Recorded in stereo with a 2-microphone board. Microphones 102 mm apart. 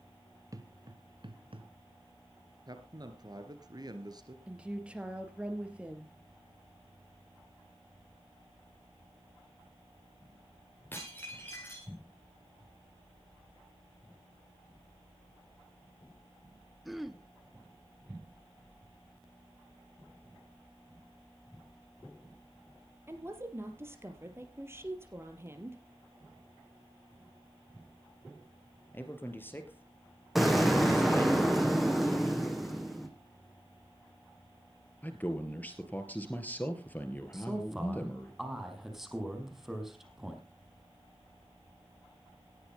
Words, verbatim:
Captain and private re-enlisted. And you, child, run within. And was it not discovered that your sheets were unhemmed? April twenty-sixth. I'd go and nurse the foxes myself if I knew how. So far, I have scored the first point.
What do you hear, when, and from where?
0.5 s footsteps: 35° right (ahead or behind), 1.4 m; by 1.7 s 65° right (ahead or behind), 1.7 m
2.7 s a man speaking: 40° right (ahead or behind), 2 m
4.5 s a woman speaking: 10° right (ahead or behind), 2.5 m
10.9 s dishes clattering: 20° left (ahead or behind), 9.5 m
16.9 s throat clearing: centre (ahead or behind), 1.2 m
23.1 s a woman speaking: 25° right (ahead or behind), 3 m
28.9 s a man speaking: 20° left (ahead or behind), 2.5 m
30.4 s an explosion: centre (ahead or behind), 3 m
35.0 s a man speaking: 15° left (ahead or behind), 2.5 m
37.3 s a man speaking: 5° right (ahead or behind), 5 m